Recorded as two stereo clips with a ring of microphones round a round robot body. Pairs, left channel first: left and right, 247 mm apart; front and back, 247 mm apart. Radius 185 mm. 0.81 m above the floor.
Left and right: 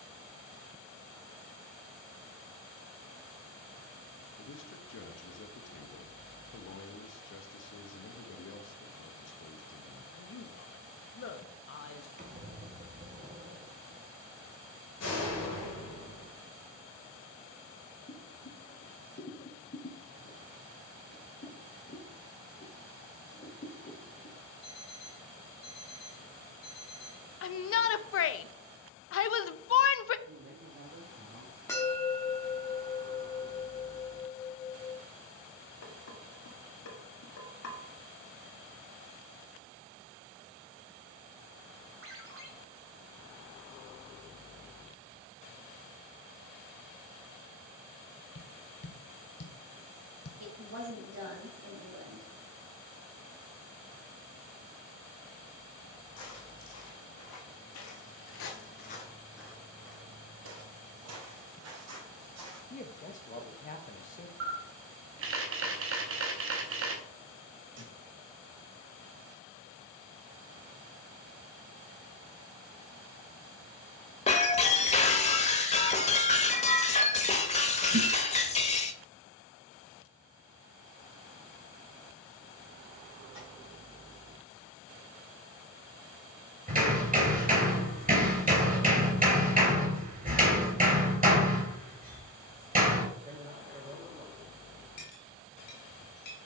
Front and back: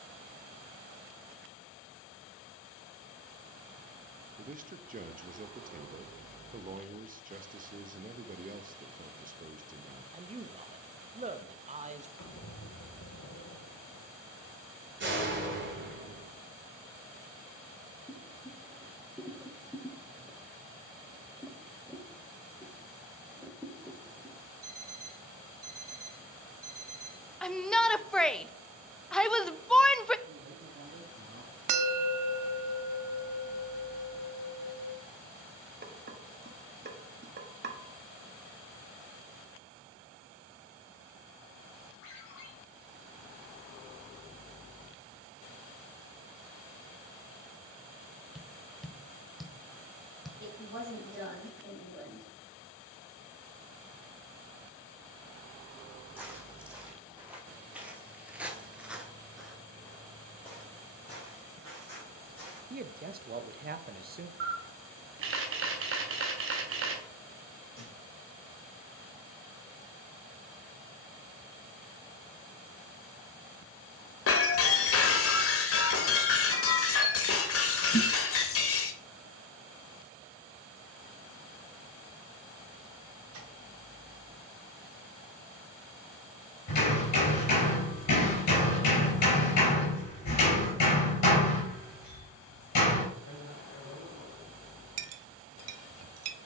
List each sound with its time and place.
4.4 s a man speaking: 125° left, 0.7 m
10.1 s a man speaking: 120° left, 0.7 m
12.2 s a squeak: 40° right, 1.1 m
15.0 s a door slam: 135° left, 1.9 m
18.1 s boiling: 100° left, 0.6 m
24.6 s an alarm clock: 150° left, 2 m
27.4 s a shout: 85° left, 0.5 m
30.3 s a man speaking: 135° right, 0.8 m
31.7 s a bell: 170° left, 0.6 m
35.8 s dishes clattering: 130° left, 1.1 m
42.0 s a ringtone: 55° right, 1.5 m
48.4 s tapping: 90° left, 0.7 m
50.4 s a woman speaking: 100° right, 1.7 m
56.2 s footsteps: 95° left, 3 m; by 62.6 s 85° right, 3 m
62.7 s a man speaking: 140° left, 0.7 m
64.4 s a camera shutter: 135° right, 0.7 m
67.8 s a thud: 115° right, 1.4 m
74.3 s breaking glass: 25° left, 1.1 m
77.9 s a snare drum: 90° right, 4 m
83.3 s tapping: 175° right, 2.5 m
86.7 s hammering: 35° right, 3.5 m
93.2 s a man speaking: 30° right, 1.5 m
95.0 s a clink: 155° left, 0.7 m